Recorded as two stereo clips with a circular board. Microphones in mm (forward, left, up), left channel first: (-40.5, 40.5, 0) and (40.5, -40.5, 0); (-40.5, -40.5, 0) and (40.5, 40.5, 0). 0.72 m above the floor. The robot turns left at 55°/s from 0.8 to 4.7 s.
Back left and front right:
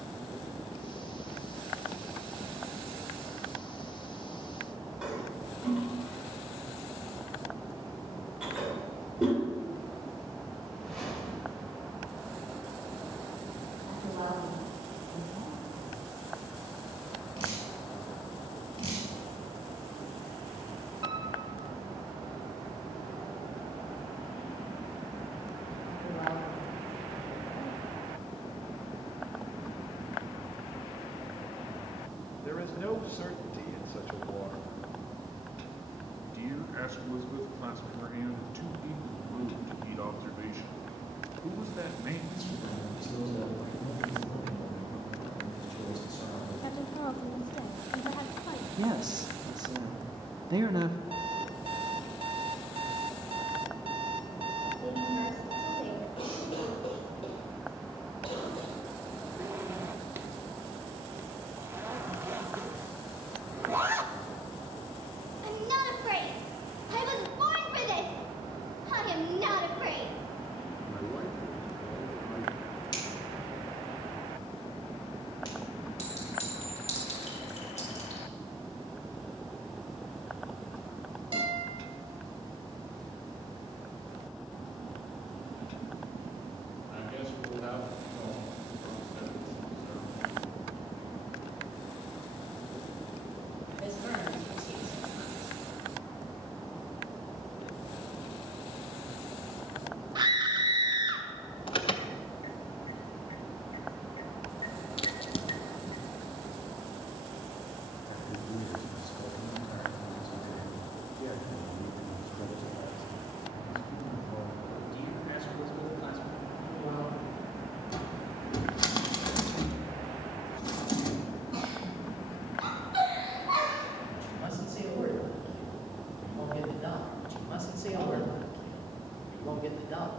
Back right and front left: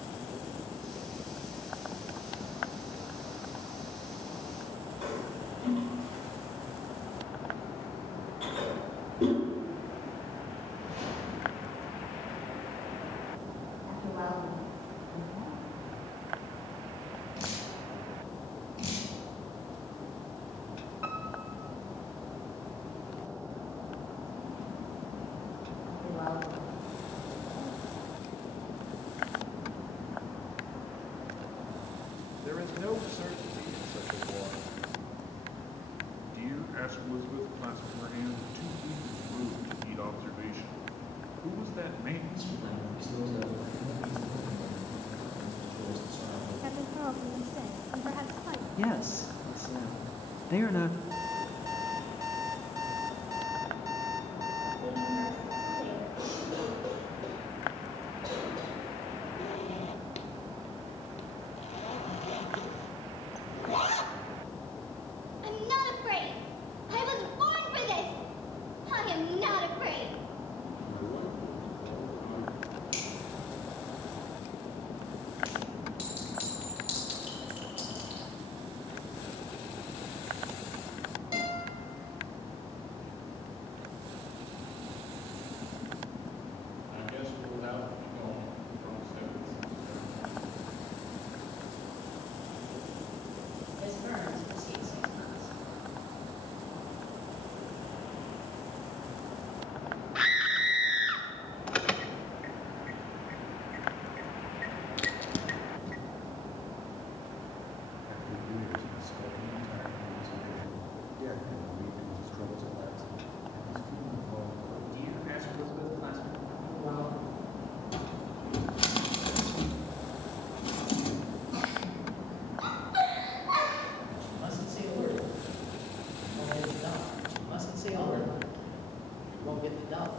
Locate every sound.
5.0 s a toilet flushing: 40° left, 2.5 m
10.7 s a whoosh: 50° left, 2.5 m
13.9 s a woman speaking: straight ahead, 3 m
17.4 s dripping: 5° left, 4.5 m
21.0 s a piano: 15° right, 0.6 m
25.9 s a woman speaking: 160° left, 2 m
32.4 s a man speaking: 85° left, 1.0 m
36.3 s a man speaking: 5° right, 0.9 m
42.3 s a man speaking: 85° left, 3.5 m
46.6 s a woman speaking: 100° left, 0.7 m
48.8 s a woman speaking: 75° right, 0.5 m
51.1 s an alarm clock: 15° right, 0.7 m
54.8 s a woman speaking: 45° left, 3 m
56.2 s a cough: 100° left, 3 m
59.4 s a zipper: 115° right, 0.6 m
65.4 s a shout: 5° left, 1.5 m
70.8 s a man speaking: 145° right, 1.9 m
72.9 s a finger snap: 85° left, 2.5 m
76.0 s a clink: 120° left, 3 m
81.3 s a guitar: straight ahead, 3.5 m
86.9 s a man speaking: 40° left, 4 m
93.8 s a woman speaking: 35° left, 3.5 m
100.2 s a scream: 35° right, 0.6 m
101.7 s an alarm: 150° left, 0.7 m
105.0 s a crack: 155° left, 0.5 m
108.1 s a man speaking: 95° left, 1.4 m
114.9 s a man speaking: 105° left, 1.9 m
116.5 s a woman speaking: 120° left, 4.5 m
117.9 s a cupboard door: 175° right, 1.0 m
121.5 s a giggle: straight ahead, 4.5 m
124.1 s a man speaking: 25° left, 4.5 m
127.2 s a man speaking: 65° left, 2 m